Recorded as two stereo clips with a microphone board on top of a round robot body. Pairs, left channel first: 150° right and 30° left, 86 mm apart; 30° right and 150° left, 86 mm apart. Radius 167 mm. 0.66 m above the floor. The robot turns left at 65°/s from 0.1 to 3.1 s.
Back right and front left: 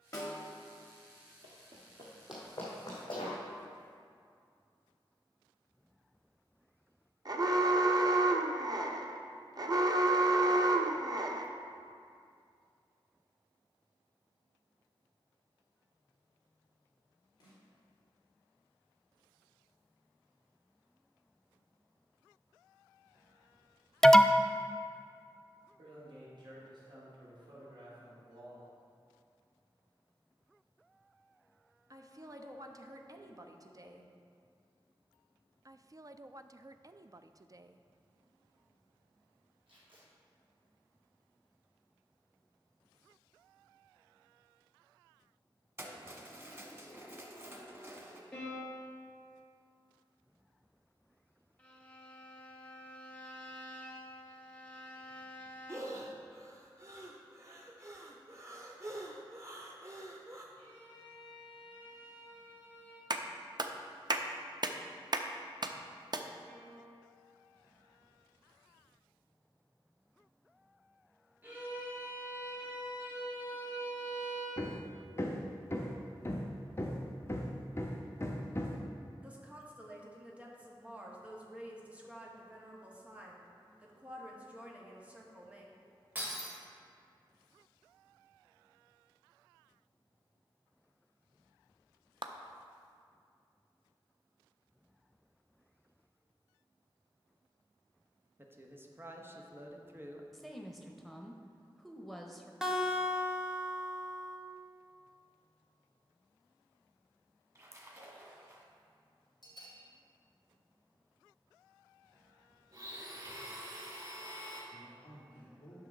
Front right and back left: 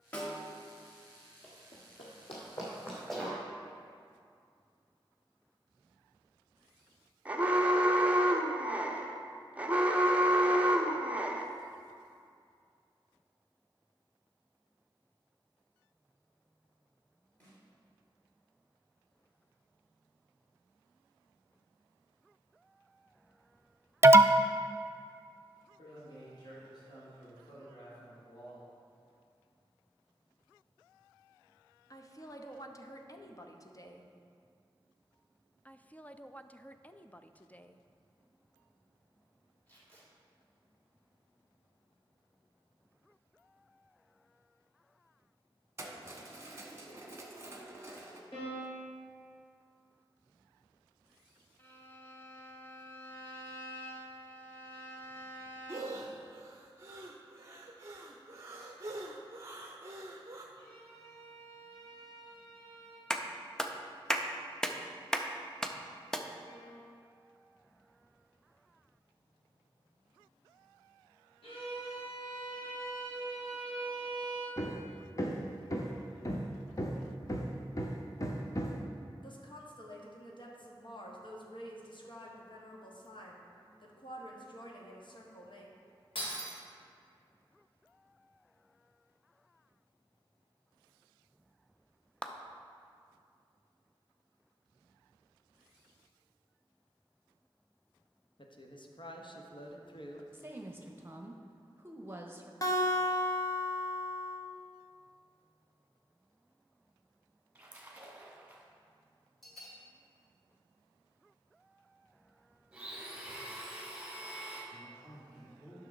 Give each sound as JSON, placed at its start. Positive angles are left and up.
{"t": 0.1, "sound": "a snare drum", "azimuth_deg": -105, "distance_m": 2.0}
{"t": 1.4, "sound": "running footsteps", "azimuth_deg": 55, "distance_m": 0.8}
{"t": 7.2, "sound": "an alarm", "azimuth_deg": 75, "distance_m": 0.6}
{"t": 17.4, "sound": "a snare drum", "azimuth_deg": -105, "distance_m": 2.5}
{"t": 24.0, "sound": "an alarm", "azimuth_deg": 135, "distance_m": 0.5}
{"t": 25.8, "sound": "a man speaking", "azimuth_deg": 5, "distance_m": 2.5}
{"t": 31.9, "sound": "a woman speaking", "azimuth_deg": 5, "distance_m": 1.0}
{"t": 35.6, "sound": "a woman speaking", "azimuth_deg": 35, "distance_m": 0.5}
{"t": 39.7, "sound": "tape being pulled", "azimuth_deg": 40, "distance_m": 3.5}
{"t": 45.8, "sound": "keys jangling", "azimuth_deg": 90, "distance_m": 1.2}
{"t": 48.3, "sound": "a piano", "azimuth_deg": -65, "distance_m": 3.0}
{"t": 51.6, "sound": "a violin", "azimuth_deg": -80, "distance_m": 1.3}
{"t": 55.7, "sound": "breathing", "azimuth_deg": 90, "distance_m": 0.6}
{"t": 60.5, "sound": "a violin", "azimuth_deg": -80, "distance_m": 2.5}
{"t": 63.1, "sound": "a clap", "azimuth_deg": 55, "distance_m": 0.7}
{"t": 66.5, "sound": "a piano", "azimuth_deg": 20, "distance_m": 2.0}
{"t": 71.4, "sound": "a violin", "azimuth_deg": -40, "distance_m": 2.0}
{"t": 74.6, "sound": "hammering", "azimuth_deg": -85, "distance_m": 0.5}
{"t": 79.2, "sound": "a woman speaking", "azimuth_deg": -40, "distance_m": 1.7}
{"t": 86.2, "sound": "breaking glass", "azimuth_deg": -40, "distance_m": 1.9}
{"t": 92.2, "sound": "a clap", "azimuth_deg": 50, "distance_m": 0.7}
{"t": 98.4, "sound": "a man speaking", "azimuth_deg": -30, "distance_m": 1.1}
{"t": 100.3, "sound": "a woman speaking", "azimuth_deg": 120, "distance_m": 1.0}
{"t": 102.6, "sound": "a guitar", "azimuth_deg": -50, "distance_m": 1.5}
{"t": 107.5, "sound": "a splash", "azimuth_deg": 80, "distance_m": 1.7}
{"t": 109.4, "sound": "a bell", "azimuth_deg": -120, "distance_m": 2.0}
{"t": 112.7, "sound": "a blender", "azimuth_deg": 70, "distance_m": 3.0}
{"t": 114.7, "sound": "a man speaking", "azimuth_deg": -105, "distance_m": 1.6}